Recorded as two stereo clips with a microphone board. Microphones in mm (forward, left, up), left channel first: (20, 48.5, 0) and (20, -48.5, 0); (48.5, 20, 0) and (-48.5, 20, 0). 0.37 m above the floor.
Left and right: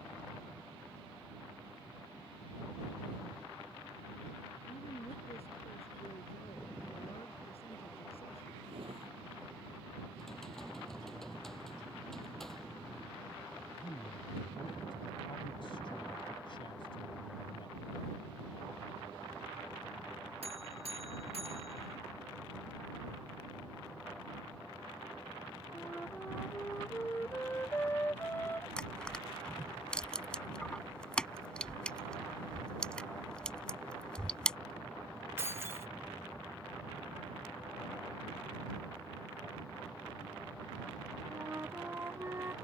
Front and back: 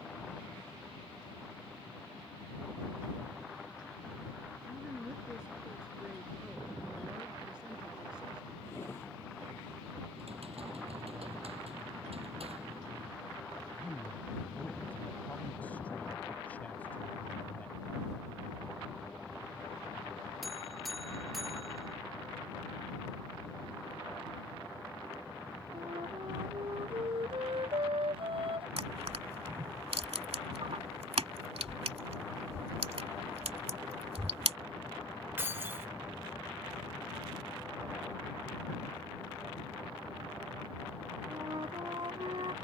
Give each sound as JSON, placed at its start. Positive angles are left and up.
{"t": 4.6, "sound": "a woman speaking", "azimuth_deg": 100}
{"t": 8.6, "sound": "a drawer", "azimuth_deg": -65}
{"t": 10.2, "sound": "typing on a keyboard", "azimuth_deg": 175}
{"t": 13.8, "sound": "a man speaking", "azimuth_deg": 70}
{"t": 20.4, "sound": "a buzzer", "azimuth_deg": -90}
{"t": 25.7, "sound": "a flute", "azimuth_deg": 160}
{"t": 28.8, "sound": "crushing", "azimuth_deg": 170}
{"t": 35.4, "sound": "keys jangling", "azimuth_deg": -130}
{"t": 41.3, "sound": "a flute", "azimuth_deg": -155}